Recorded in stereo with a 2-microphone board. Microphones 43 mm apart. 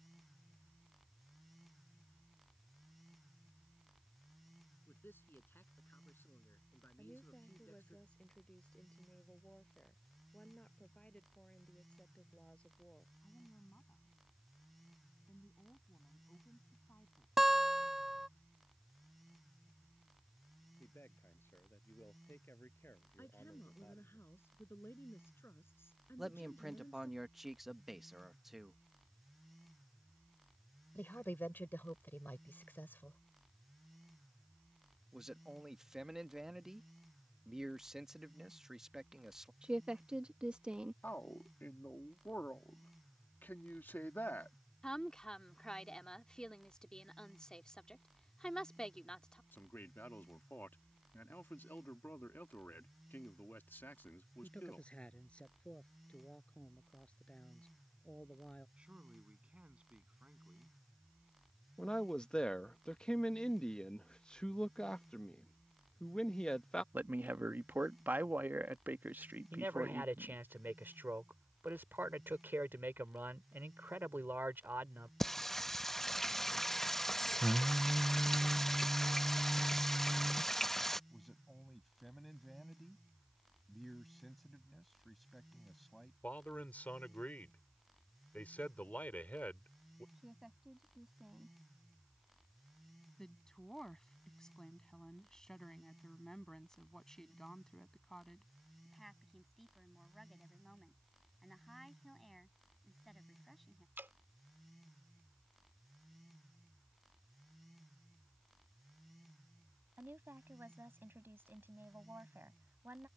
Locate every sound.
4.9 s a man speaking: 65° left (ahead or behind)
7.0 s a woman speaking: 30° left (ahead or behind)
13.2 s a woman speaking: 60° left (ahead or behind)
17.4 s a guitar: 10° right (ahead or behind)
20.8 s a man speaking: 75° left (ahead or behind)
23.2 s a woman speaking: 85° left
26.2 s a man speaking: 5° right (ahead or behind)
30.9 s a woman speaking: 60° left (ahead or behind)
35.1 s a man speaking: 10° right (ahead or behind)
39.6 s a woman speaking: 25° right (ahead or behind)
41.0 s a man speaking: 55° left (ahead or behind)
44.8 s a woman speaking: 20° left (ahead or behind)
49.5 s a man speaking: 60° left (ahead or behind)
54.4 s a man speaking: 30° left (ahead or behind)
58.8 s a man speaking: 30° right (ahead or behind)
61.8 s a man speaking: 25° left (ahead or behind)
66.9 s a man speaking: 55° right (ahead or behind)
69.5 s a man speaking: 60° right (ahead or behind)
75.2 s singing: 10° left (ahead or behind)
81.1 s a man speaking: 5° left (ahead or behind)
86.2 s a man speaking: 45° left (ahead or behind)
90.2 s a woman speaking: 10° right (ahead or behind)
93.2 s a woman speaking: 15° left (ahead or behind)
98.8 s a woman speaking: centre (ahead or behind)
104.0 s dripping: 70° right (ahead or behind)
110.0 s a woman speaking: 75° right (ahead or behind)